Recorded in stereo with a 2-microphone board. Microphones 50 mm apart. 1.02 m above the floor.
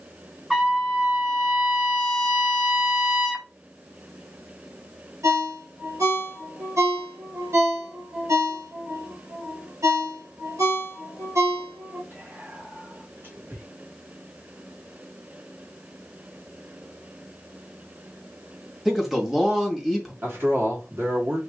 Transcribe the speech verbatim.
Think of the long E. After all, there are words.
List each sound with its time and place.
0.5 s a trumpet: 10° right (ahead or behind), 0.9 m
5.2 s a ringtone: 70° right (ahead or behind), 1.9 m
12.1 s whispering: 50° right (ahead or behind), 1.6 m
18.9 s a man speaking: 10° right (ahead or behind), 1.5 m
20.2 s a man speaking: 55° right (ahead or behind), 2 m